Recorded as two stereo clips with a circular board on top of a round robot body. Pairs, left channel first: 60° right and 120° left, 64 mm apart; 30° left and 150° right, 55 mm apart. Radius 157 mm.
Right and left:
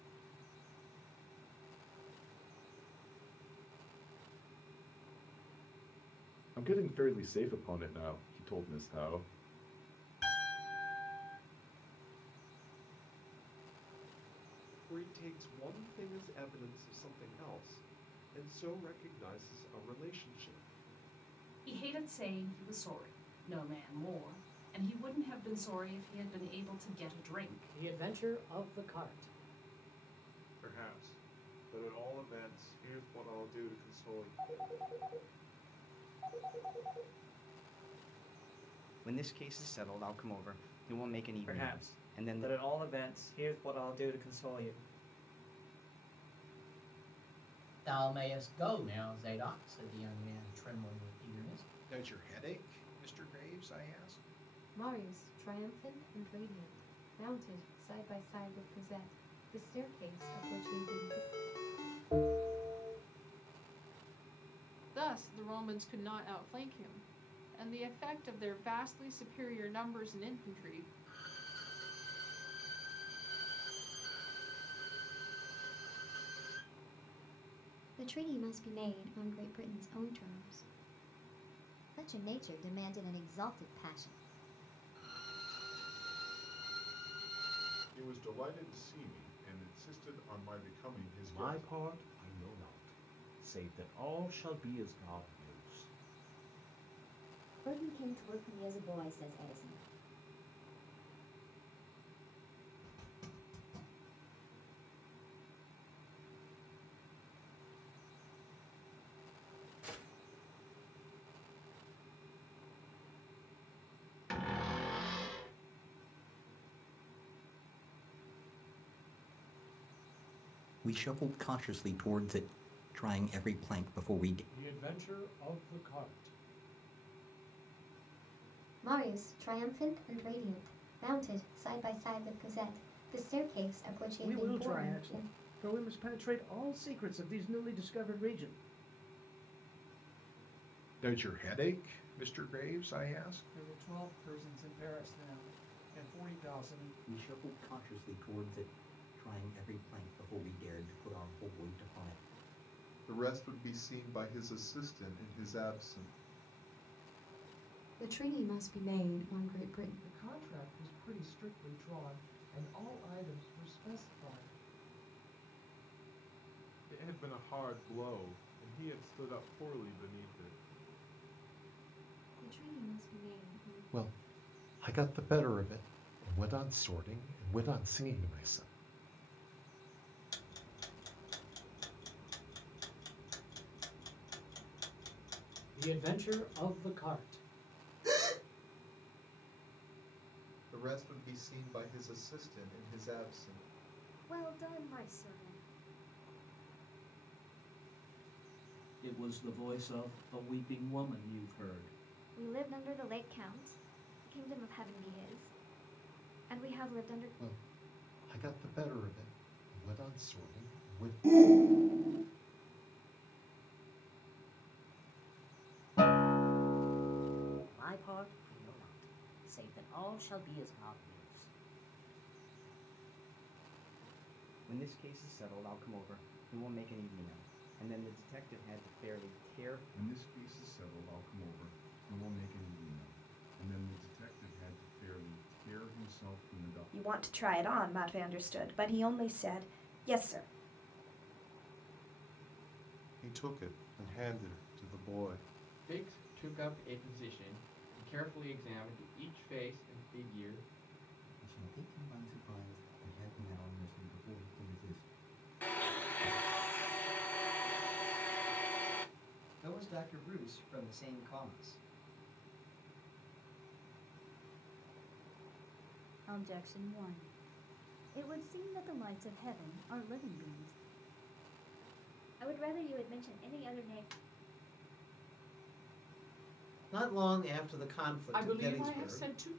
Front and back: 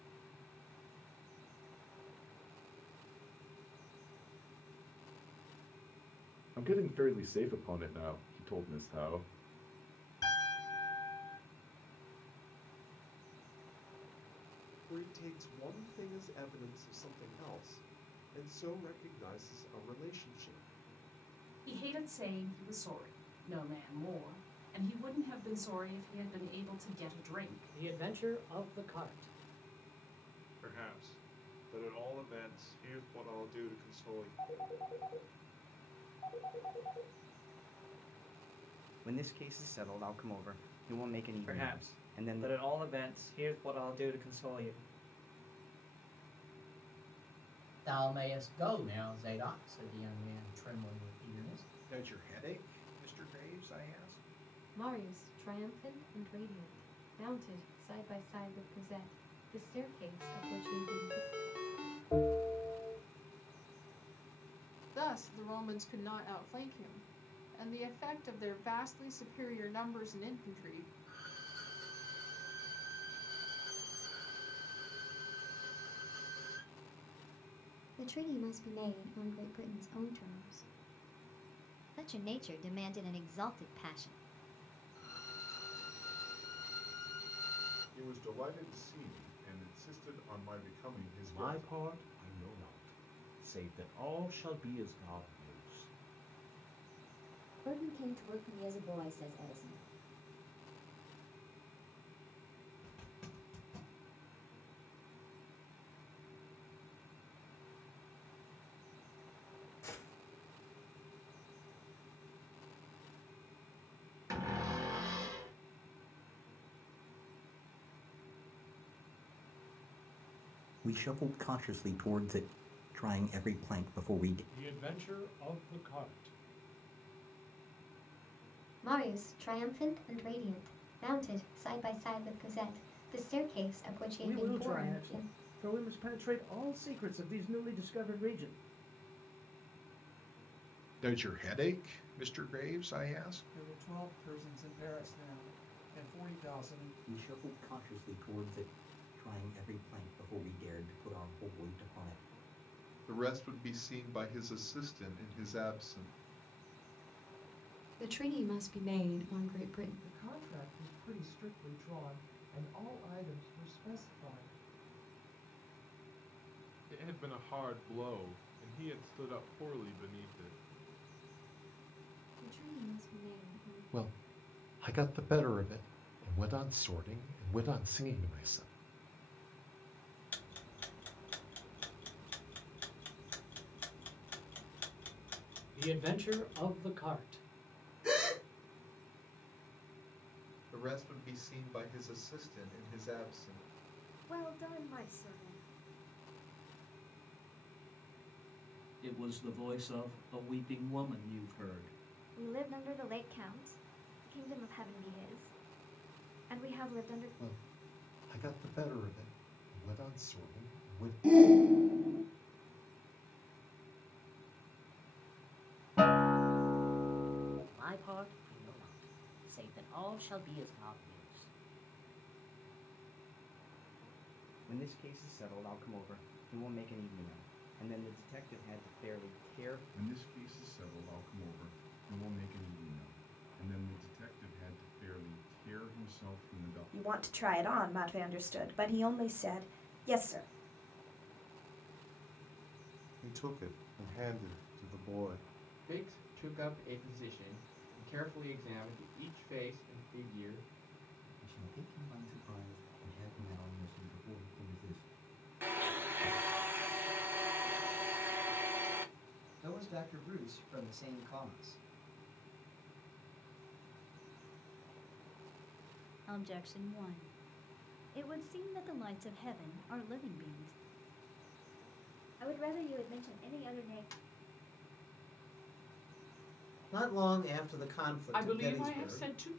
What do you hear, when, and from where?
6.6 s a man speaking: 115° right, 0.9 m
10.2 s a piano: 25° left, 1.5 m
14.9 s a man speaking: 10° left, 0.9 m
21.7 s a woman speaking: 135° right, 1.9 m
27.7 s a man speaking: 165° left, 0.9 m
30.6 s a man speaking: 75° right, 1.4 m
34.4 s a phone ringing: 30° left, 1.2 m
39.0 s a man speaking: 135° right, 0.6 m
41.5 s a man speaking: 105° right, 0.9 m
47.9 s a man speaking: 140° right, 1.9 m
51.9 s a man speaking: 150° right, 1.1 m
54.8 s a woman speaking: 85° right, 2 m
60.2 s a ringtone: 85° right, 0.9 m
62.1 s a bell: 80° left, 1.3 m
65.0 s a woman speaking: 50° left, 0.9 m
71.1 s a violin: 155° right, 0.6 m
78.0 s a woman speaking: 20° left, 0.8 m
82.0 s a woman speaking: 55° right, 0.6 m
85.0 s a violin: 35° left, 1.9 m
88.0 s a man speaking: 135° right, 1.8 m
91.3 s a man speaking: 170° left, 0.6 m
97.7 s a woman speaking: 115° right, 1.6 m
102.8 s a zipper: 110° left, 0.5 m
109.8 s a gunshot: 50° left, 1.3 m
114.3 s a cupboard door: 145° right, 1.4 m
120.8 s a man speaking: 160° right, 0.7 m
124.5 s a man speaking: 40° right, 1.1 m
128.8 s a woman speaking: 105° left, 1.6 m
134.2 s a man speaking: 175° right, 0.7 m
141.0 s a man speaking: 80° right, 0.8 m
143.5 s a woman speaking: 5° left, 1.3 m
147.1 s a man speaking: 115° right, 1.5 m
153.1 s a man speaking: 70° right, 0.9 m
158.0 s a woman speaking: 65° right, 1.3 m
160.0 s a woman speaking: 145° right, 2 m
166.9 s a man speaking: 90° right, 0.6 m
172.4 s a woman speaking: 145° right, 2 m
173.9 s a man speaking: 165° left, 0.7 m
180.3 s ticking: 35° right, 0.6 m
185.8 s a man speaking: 85° right, 1.4 m
188.0 s a gasp: 130° left, 1.0 m
190.7 s a man speaking: 120° left, 1.1 m
194.3 s a woman speaking: 20° right, 0.9 m
199.0 s a man speaking: 75° right, 1.7 m
202.4 s a woman speaking: 170° left, 0.8 m
207.4 s a man speaking: 50° left, 1.5 m
211.2 s a shout: 150° left, 0.5 m
216.0 s a guitar: 80° right, 0.8 m
217.7 s a man speaking: 100° right, 0.7 m
224.7 s a man speaking: 70° left, 0.6 m
229.9 s a man speaking: 85° right, 2 m
236.9 s a woman speaking: 175° left, 0.9 m
243.2 s a man speaking: 150° right, 0.8 m
245.9 s a man speaking: 125° right, 1.5 m
251.4 s a man speaking: 90° right, 2 m
255.6 s a blender: 115° right, 0.8 m
259.6 s a man speaking: 145° right, 2.0 m
266.3 s a woman speaking: 115° left, 0.7 m
272.4 s a woman speaking: 15° left, 1.1 m
274.1 s a ringtone: 40° left, 1.2 m
276.9 s a man speaking: 20° left, 1.3 m
278.3 s a woman speaking: 90° left, 1.5 m